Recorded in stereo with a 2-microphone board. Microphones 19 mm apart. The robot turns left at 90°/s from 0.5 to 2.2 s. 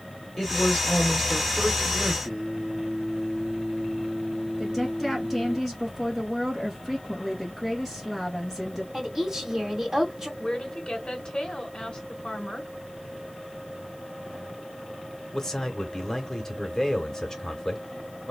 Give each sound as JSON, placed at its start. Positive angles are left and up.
{"t": 0.4, "sound": "a woman speaking", "azimuth_deg": 15, "distance_m": 1.9}
{"t": 2.2, "sound": "singing", "side_deg": -40, "distance_m": 1.4}
{"t": 4.6, "sound": "a woman speaking", "side_deg": 0, "distance_m": 2.0}
{"t": 8.9, "sound": "a woman speaking", "side_deg": -25, "distance_m": 2.0}
{"t": 10.4, "sound": "a woman speaking", "side_deg": 35, "distance_m": 1.1}
{"t": 15.3, "sound": "a man speaking", "side_deg": 25, "distance_m": 0.9}